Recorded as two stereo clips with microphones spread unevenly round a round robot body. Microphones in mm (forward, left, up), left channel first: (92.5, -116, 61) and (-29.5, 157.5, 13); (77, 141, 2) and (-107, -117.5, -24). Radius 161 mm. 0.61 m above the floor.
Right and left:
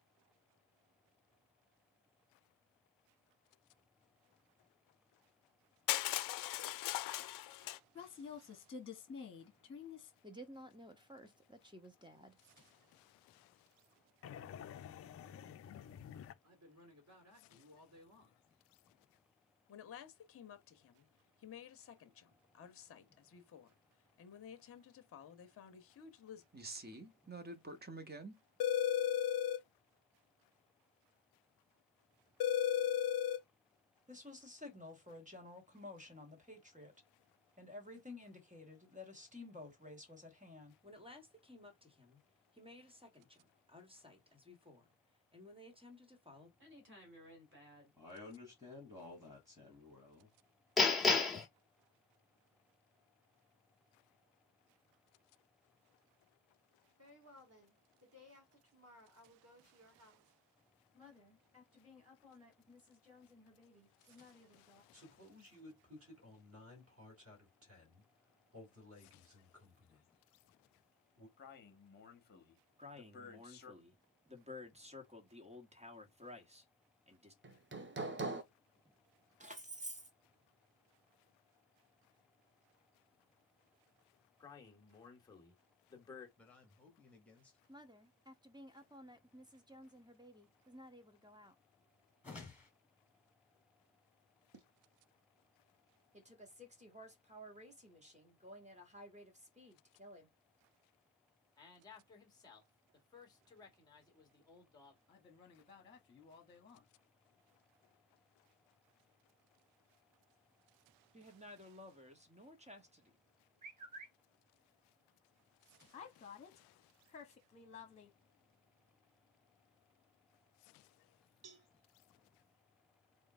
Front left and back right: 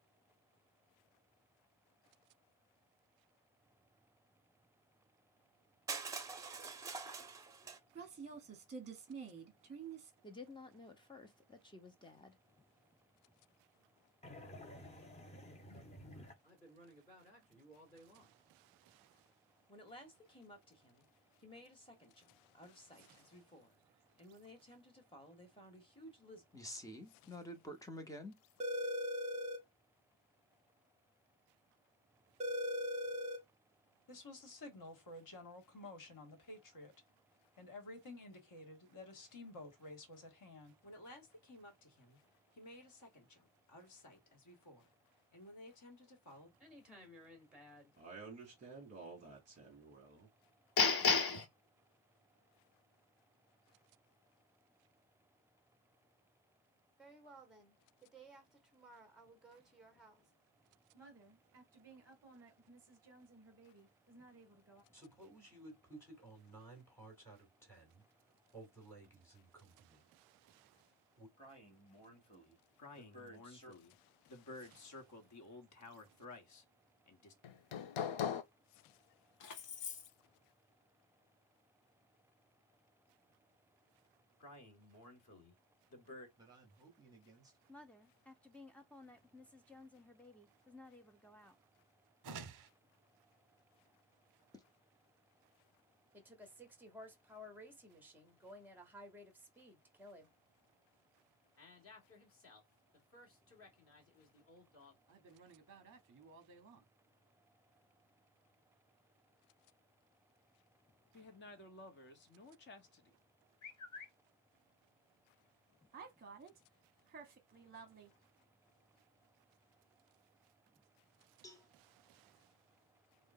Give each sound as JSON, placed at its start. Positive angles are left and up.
{"t": 5.9, "sound": "crushing", "azimuth_deg": -50, "distance_m": 0.5}
{"t": 8.0, "sound": "a woman speaking", "azimuth_deg": -135, "distance_m": 1.2}
{"t": 10.2, "sound": "a woman speaking", "azimuth_deg": 120, "distance_m": 0.6}
{"t": 14.2, "sound": "breathing", "azimuth_deg": -20, "distance_m": 0.6}
{"t": 16.4, "sound": "a man speaking", "azimuth_deg": 130, "distance_m": 2.5}
{"t": 19.7, "sound": "a woman speaking", "azimuth_deg": -20, "distance_m": 1.0}
{"t": 26.5, "sound": "a woman speaking", "azimuth_deg": 135, "distance_m": 0.7}
{"t": 28.6, "sound": "a phone ringing", "azimuth_deg": -60, "distance_m": 0.6}
{"t": 34.1, "sound": "a woman speaking", "azimuth_deg": 60, "distance_m": 1.4}
{"t": 40.8, "sound": "a woman speaking", "azimuth_deg": 60, "distance_m": 1.3}
{"t": 46.6, "sound": "a woman speaking", "azimuth_deg": 150, "distance_m": 2.0}
{"t": 48.0, "sound": "a man speaking", "azimuth_deg": 180, "distance_m": 1.7}
{"t": 50.8, "sound": "hammering", "azimuth_deg": 25, "distance_m": 1.3}
{"t": 57.0, "sound": "a woman speaking", "azimuth_deg": 150, "distance_m": 1.7}
{"t": 60.9, "sound": "a woman speaking", "azimuth_deg": -175, "distance_m": 2.0}
{"t": 64.9, "sound": "a man speaking", "azimuth_deg": 140, "distance_m": 2.0}
{"t": 71.4, "sound": "a man speaking", "azimuth_deg": -15, "distance_m": 1.5}
{"t": 72.8, "sound": "a man speaking", "azimuth_deg": 65, "distance_m": 1.1}
{"t": 77.4, "sound": "hammering", "azimuth_deg": 60, "distance_m": 0.6}
{"t": 79.4, "sound": "keys jangling", "azimuth_deg": 65, "distance_m": 0.8}
{"t": 84.4, "sound": "a man speaking", "azimuth_deg": 15, "distance_m": 1.4}
{"t": 86.4, "sound": "a man speaking", "azimuth_deg": -170, "distance_m": 1.0}
{"t": 87.7, "sound": "a woman speaking", "azimuth_deg": 145, "distance_m": 0.6}
{"t": 92.2, "sound": "a whoosh", "azimuth_deg": -160, "distance_m": 0.8}
{"t": 94.5, "sound": "footsteps", "azimuth_deg": 130, "distance_m": 1.0}
{"t": 96.1, "sound": "a woman speaking", "azimuth_deg": 160, "distance_m": 1.1}
{"t": 101.6, "sound": "a man speaking", "azimuth_deg": 15, "distance_m": 1.7}
{"t": 105.1, "sound": "a man speaking", "azimuth_deg": -145, "distance_m": 0.9}
{"t": 111.1, "sound": "a woman speaking", "azimuth_deg": 90, "distance_m": 0.8}
{"t": 113.6, "sound": "a bird", "azimuth_deg": 90, "distance_m": 1.2}
{"t": 115.9, "sound": "a woman speaking", "azimuth_deg": -130, "distance_m": 0.9}
{"t": 121.4, "sound": "a cowbell", "azimuth_deg": 135, "distance_m": 0.8}